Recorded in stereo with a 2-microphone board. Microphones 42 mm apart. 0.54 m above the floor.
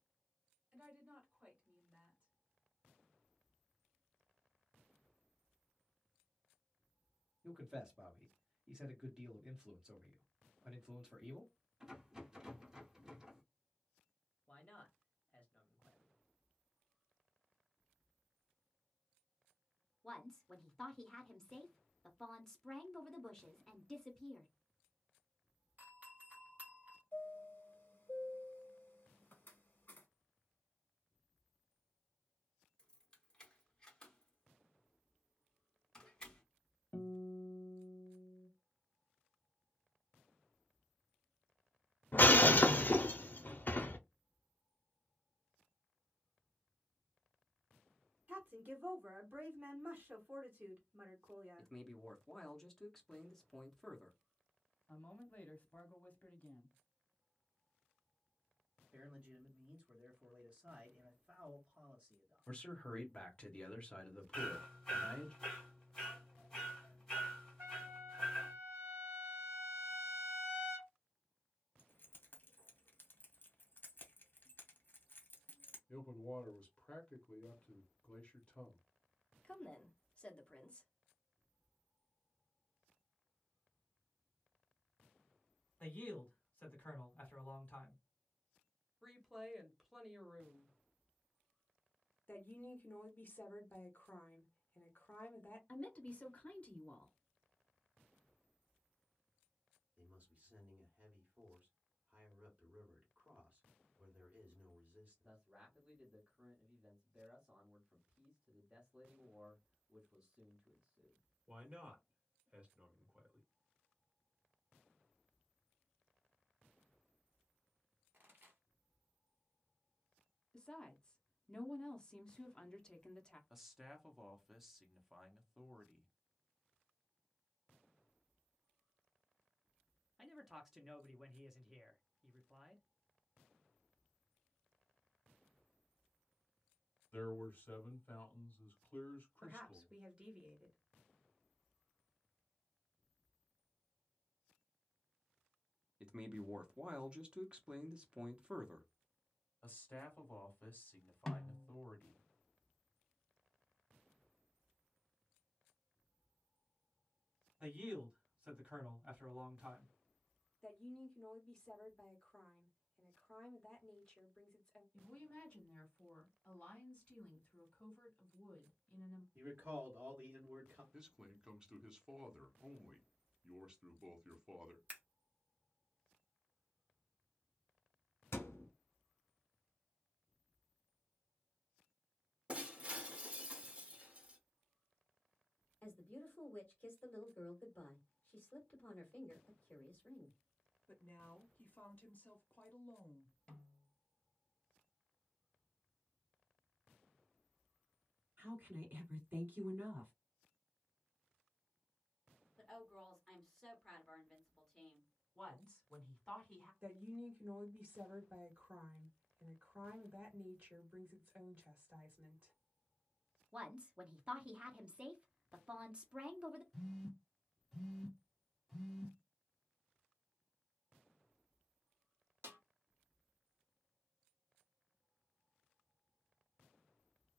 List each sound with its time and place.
0.7 s a woman speaking: 30° right (ahead or behind), 1.3 m
7.4 s a man speaking: 15° right (ahead or behind), 1.1 m
11.8 s a rattle: 15° right (ahead or behind), 0.8 m
14.5 s a man speaking: 30° left (ahead or behind), 1.2 m
20.0 s a woman speaking: 10° left (ahead or behind), 0.6 m
25.8 s a doorbell: 45° right (ahead or behind), 1.6 m
27.1 s a chime: 45° left (ahead or behind), 1.1 m
32.8 s keys jangling: 20° left (ahead or behind), 0.9 m
36.9 s a guitar: 45° left (ahead or behind), 0.7 m
42.1 s breaking glass: 45° left (ahead or behind), 0.5 m
48.3 s a woman speaking: 45° right (ahead or behind), 1.1 m
51.6 s a man speaking: 5° left (ahead or behind), 0.7 m
54.9 s a man speaking: 35° left (ahead or behind), 0.8 m
58.9 s a man speaking: 25° right (ahead or behind), 1.0 m
62.5 s a man speaking: 25° left (ahead or behind), 0.8 m
64.3 s hammering: 10° left (ahead or behind), 1.4 m
67.6 s a trumpet: 70° right (ahead or behind), 1.3 m
71.8 s keys jangling: 45° left (ahead or behind), 0.8 m
75.9 s a man speaking: 25° left (ahead or behind), 0.8 m
79.4 s a woman speaking: 25° left (ahead or behind), 0.8 m
85.8 s a man speaking: 35° left (ahead or behind), 1.6 m
89.0 s a woman speaking: 5° right (ahead or behind), 0.8 m
92.3 s a woman speaking: 40° left (ahead or behind), 0.9 m
95.7 s a woman speaking: 30° left (ahead or behind), 0.7 m
100.0 s a man speaking: 40° right (ahead or behind), 1.7 m
105.2 s a man speaking: 20° right (ahead or behind), 1.2 m
111.5 s a man speaking: 35° right (ahead or behind), 1.4 m
118.1 s a pop: 50° right (ahead or behind), 1.3 m
120.5 s a woman speaking: 15° left (ahead or behind), 0.6 m
123.5 s a man speaking: 10° right (ahead or behind), 0.6 m
130.2 s a man speaking: 10° right (ahead or behind), 0.6 m
137.1 s a man speaking: 35° left (ahead or behind), 1.7 m
139.4 s a woman speaking: 25° right (ahead or behind), 0.9 m
146.0 s a man speaking: 25° right (ahead or behind), 0.6 m
149.6 s a man speaking: 40° left (ahead or behind), 1.6 m
151.3 s a snare drum: 5° left (ahead or behind), 0.7 m
157.6 s a man speaking: 30° right (ahead or behind), 1.7 m
160.6 s a woman speaking: 15° left (ahead or behind), 1.4 m
164.9 s a woman speaking: 25° left (ahead or behind), 1.7 m
169.3 s a man speaking: 50° right (ahead or behind), 1.1 m
170.9 s a man speaking: 15° right (ahead or behind), 0.7 m
174.9 s scissors: 40° right (ahead or behind), 0.8 m
178.3 s a thud: 80° left, 1.2 m
182.5 s breaking glass: 30° right (ahead or behind), 0.8 m
185.8 s a woman speaking: 40° left (ahead or behind), 1.3 m
190.9 s a woman speaking: 35° left (ahead or behind), 0.7 m
193.5 s a snare drum: 20° left (ahead or behind), 1.6 m
198.4 s a woman speaking: 50° right (ahead or behind), 2 m
202.6 s a woman speaking: 10° left (ahead or behind), 1.5 m
205.3 s a woman speaking: 20° left (ahead or behind), 1.7 m
206.8 s a woman speaking: 45° right (ahead or behind), 1.4 m
213.5 s a woman speaking: 25° right (ahead or behind), 0.6 m
216.7 s a phone buzzing: 5° right (ahead or behind), 1.0 m
222.4 s a snare drum: 65° right (ahead or behind), 0.9 m